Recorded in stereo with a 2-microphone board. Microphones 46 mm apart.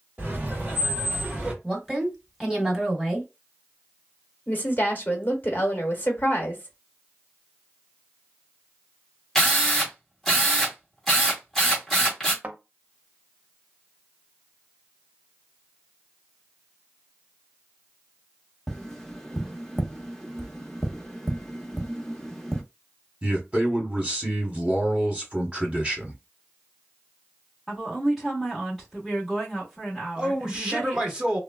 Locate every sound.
0.2 s laughter: 25° right (ahead or behind), 1.5 m; by 1.5 s 15° right (ahead or behind), 1.5 m
1.6 s a woman speaking: 5° right (ahead or behind), 1.7 m
4.5 s a woman speaking: 45° left (ahead or behind), 1.2 m
9.3 s a drill: 5° left (ahead or behind), 1.4 m
12.4 s a thud: 30° right (ahead or behind), 0.6 m
18.7 s tapping: 10° left (ahead or behind), 0.6 m
23.2 s a man speaking: 25° right (ahead or behind), 1.0 m
27.7 s a woman speaking: centre (ahead or behind), 1.3 m
30.2 s a man speaking: 15° right (ahead or behind), 1.0 m